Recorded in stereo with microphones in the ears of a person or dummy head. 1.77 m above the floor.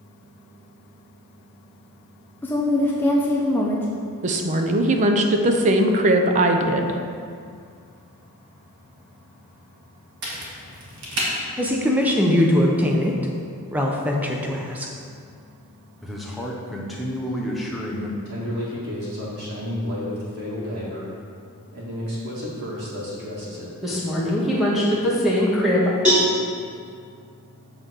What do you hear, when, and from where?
2.4 s a woman speaking: 10° left (ahead or behind), 0.8 m
4.2 s a woman speaking: 40° right (ahead or behind), 0.7 m
10.2 s a crack: 65° right (ahead or behind), 1.8 m
11.6 s a woman speaking: 5° right (ahead or behind), 0.7 m
16.0 s a man speaking: centre (ahead or behind), 0.9 m
18.2 s a man speaking: 55° right (ahead or behind), 2.0 m
23.8 s a woman speaking: centre (ahead or behind), 1.5 m
26.1 s a cowbell: 30° right (ahead or behind), 2.0 m